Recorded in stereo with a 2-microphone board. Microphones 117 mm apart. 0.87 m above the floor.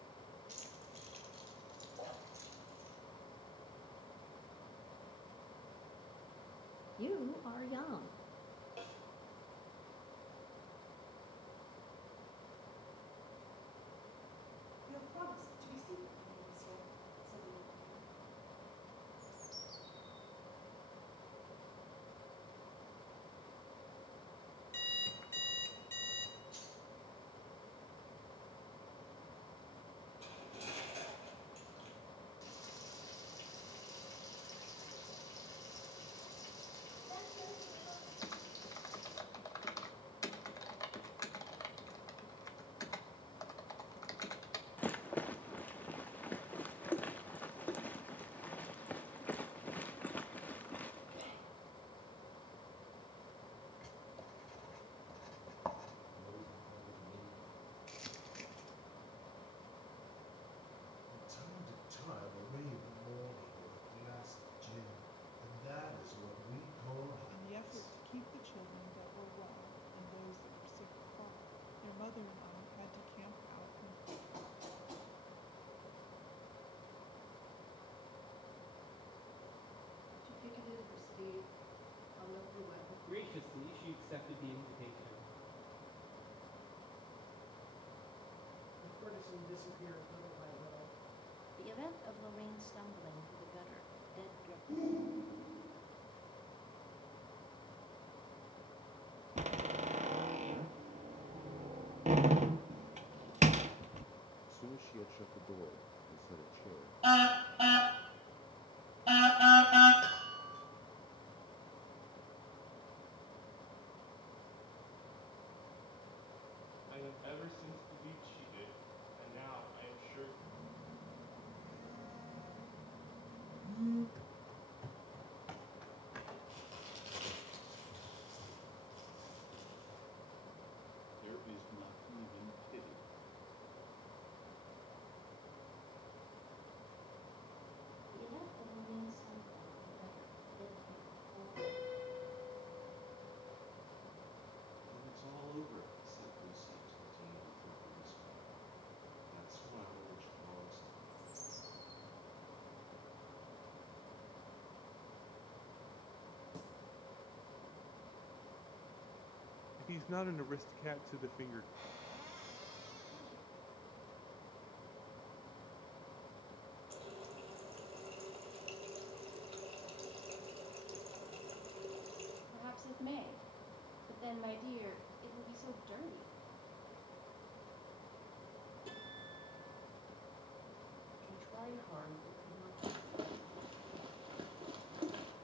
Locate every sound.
0.5 s keys jangling: 75° right (ahead or behind), 2 m; by 3.0 s 15° right (ahead or behind), 3 m
2.0 s a splash: 70° right (ahead or behind), 3.5 m
7.0 s a woman speaking: 40° left (ahead or behind), 1.1 m
8.8 s a snare drum: 65° right (ahead or behind), 3 m
14.9 s a woman speaking: 75° right (ahead or behind), 7.5 m
19.2 s a bird: centre (ahead or behind), 2 m
24.7 s an alarm clock: 20° left (ahead or behind), 1.7 m
26.5 s keys jangling: 45° right (ahead or behind), 9 m
30.2 s cutlery clinking: 60° right (ahead or behind), 3.5 m
32.4 s frying: 30° left (ahead or behind), 2 m
38.2 s typing on a keyboard: 30° left (ahead or behind), 1.0 m
44.8 s a rattle: 15° left (ahead or behind), 0.6 m
51.1 s whispering: 70° right (ahead or behind), 1.7 m
53.8 s writing: 5° left (ahead or behind), 1.9 m
56.1 s a man speaking: 85° right, 6.5 m
57.9 s crumpling: 5° left (ahead or behind), 1.6 m
61.1 s a man speaking: 65° right (ahead or behind), 7 m
67.3 s a woman speaking: 65° left (ahead or behind), 1.0 m
74.1 s running footsteps: 80° right, 5.5 m
80.2 s a woman speaking: 35° right (ahead or behind), 7.5 m
83.1 s a man speaking: 20° right (ahead or behind), 3 m
88.8 s a man speaking: 20° right (ahead or behind), 9 m
91.6 s a woman speaking: 10° left (ahead or behind), 1.5 m
94.7 s a shout: 65° right (ahead or behind), 8.5 m
99.4 s a door slam: 70° right (ahead or behind), 0.7 m
104.5 s a man speaking: 20° left (ahead or behind), 0.6 m
107.0 s a car horn: 55° right (ahead or behind), 3.5 m
110.0 s a chime: 80° right, 4 m
116.9 s a woman speaking: 45° right (ahead or behind), 5 m
120.4 s a phone buzzing: 60° right (ahead or behind), 1.8 m
124.2 s running footsteps: 30° right (ahead or behind), 1.2 m; by 126.4 s 10° right (ahead or behind), 2.5 m
126.5 s a crack: 70° right (ahead or behind), 5.5 m
131.2 s a man speaking: 70° left (ahead or behind), 2.0 m
138.1 s a woman speaking: 70° right (ahead or behind), 4 m
141.6 s a piano: 25° right (ahead or behind), 9 m
144.9 s a man speaking: 70° right (ahead or behind), 2 m
151.1 s a bird: 70° right (ahead or behind), 7.5 m
156.5 s a dropped coin: 35° right (ahead or behind), 3.5 m
159.8 s a man speaking: 20° left (ahead or behind), 0.6 m
161.7 s a cupboard door: 20° right (ahead or behind), 4 m
166.9 s a running tap: 50° right (ahead or behind), 1.3 m
172.5 s a woman speaking: 40° right (ahead or behind), 2 m
178.9 s a guitar: 40° right (ahead or behind), 5.5 m
181.2 s a woman speaking: 10° right (ahead or behind), 4 m
182.8 s a rattle: 45° right (ahead or behind), 1.4 m